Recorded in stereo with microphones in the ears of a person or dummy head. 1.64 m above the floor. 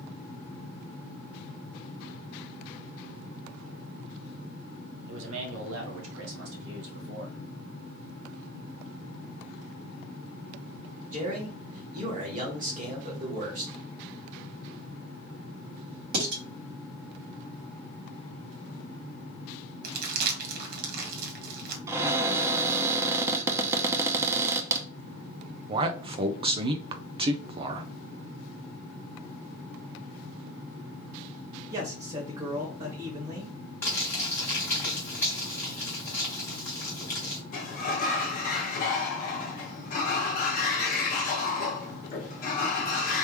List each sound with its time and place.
5.1 s a man speaking: 75° right (ahead or behind), 1.4 m; by 7.4 s 55° right (ahead or behind), 2 m
11.1 s a man speaking: 40° right (ahead or behind), 1.9 m
16.1 s dishes clattering: 55° right (ahead or behind), 1.4 m
19.8 s crumpling: 55° right (ahead or behind), 1.4 m
21.9 s a cupboard door: 20° right (ahead or behind), 0.6 m
25.7 s a man speaking: 25° right (ahead or behind), 0.5 m
31.7 s a man speaking: 25° right (ahead or behind), 1.8 m
33.8 s crumpling: 15° left (ahead or behind), 2.0 m
37.5 s a sliding door: 50° left (ahead or behind), 1.0 m